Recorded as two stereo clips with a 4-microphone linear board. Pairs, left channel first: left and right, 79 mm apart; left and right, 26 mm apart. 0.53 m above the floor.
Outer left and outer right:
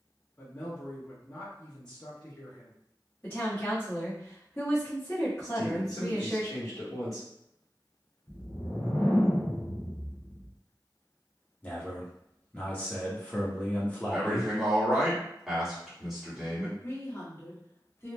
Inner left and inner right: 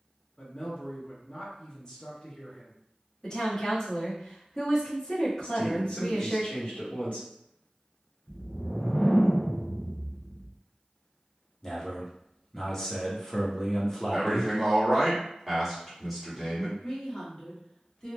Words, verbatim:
But Milbury would not even stop to hear him. The town councillor, who was considered clever, reassured... changed at once. Never, I said, firmly and flatly. Everything all right? Asked Mister Damon. three hundred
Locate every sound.
0.4 s a man speaking: 25° left (ahead or behind), 1.6 m
3.2 s a woman speaking: 30° left (ahead or behind), 1.3 m
5.4 s a man speaking: 55° left (ahead or behind), 1.8 m
8.3 s a whoosh: 75° left (ahead or behind), 1.6 m
11.6 s a man speaking: 20° left (ahead or behind), 0.8 m
14.1 s a man speaking: 5° right (ahead or behind), 1.6 m
16.8 s a woman speaking: 30° left (ahead or behind), 1.0 m